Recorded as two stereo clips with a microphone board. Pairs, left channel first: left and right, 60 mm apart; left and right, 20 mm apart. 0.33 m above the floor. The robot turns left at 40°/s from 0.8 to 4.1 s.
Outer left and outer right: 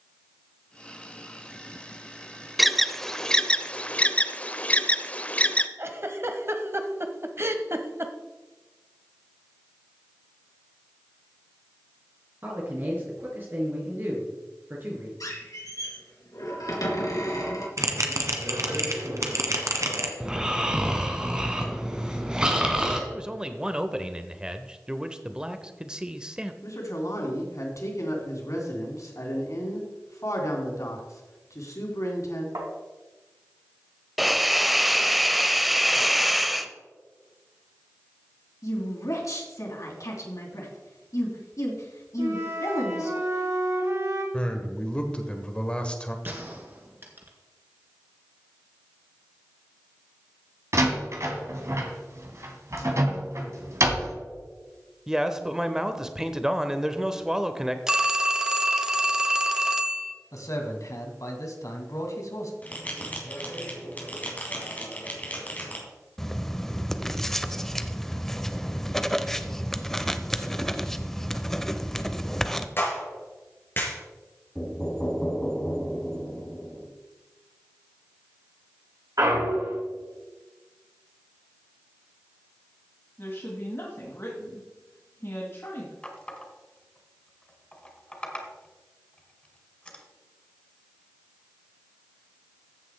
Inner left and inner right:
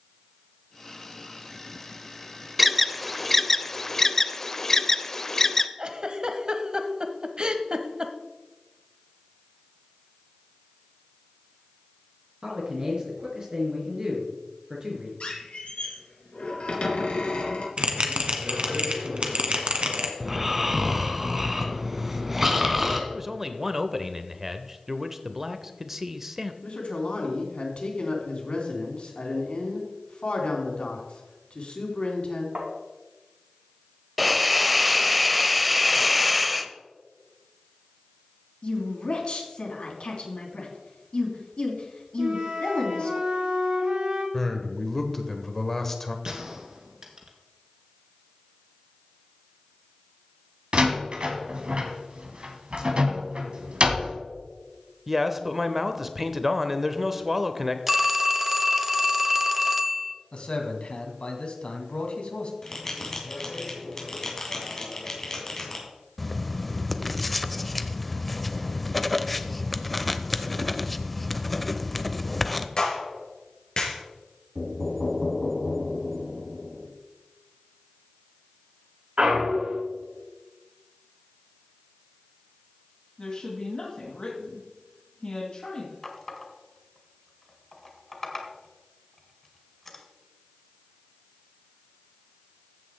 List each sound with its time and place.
2.6 s an alarm: centre (ahead or behind), 0.5 m; by 5.7 s 25° left (ahead or behind), 0.5 m
5.8 s a giggle: 45° right (ahead or behind), 1.0 m
12.4 s a man speaking: 40° right (ahead or behind), 5 m
15.2 s a squeak: 75° left (ahead or behind), 3.5 m
17.8 s a bell: 55° right (ahead or behind), 1.7 m
20.2 s snoring: 15° right (ahead or behind), 1.5 m
23.1 s a man speaking: 10° right (ahead or behind), 0.9 m
26.6 s a man speaking: 65° left (ahead or behind), 3 m
32.5 s tapping: 70° right (ahead or behind), 2.0 m
34.2 s a hiss: 5° right (ahead or behind), 0.6 m
38.6 s a woman speaking: 65° left (ahead or behind), 3 m
42.2 s a flute: 65° right (ahead or behind), 3.5 m
44.3 s a man speaking: 20° left (ahead or behind), 1.4 m
46.2 s a gunshot: 35° right (ahead or behind), 1.9 m
50.7 s a door slam: 55° right (ahead or behind), 2 m
55.1 s a man speaking: 5° right (ahead or behind), 0.9 m
57.9 s a phone ringing: 10° right (ahead or behind), 0.8 m
60.3 s a man speaking: 65° left (ahead or behind), 2 m
62.6 s a bell: 25° left (ahead or behind), 3 m
66.2 s writing: 10° left (ahead or behind), 0.6 m
72.8 s a clap: 35° left (ahead or behind), 4 m
74.5 s knocking: 10° left (ahead or behind), 2 m
79.2 s a clunk: 90° right, 5 m
83.2 s a woman speaking: 55° left (ahead or behind), 2 m
86.0 s a running tap: 20° left (ahead or behind), 2 m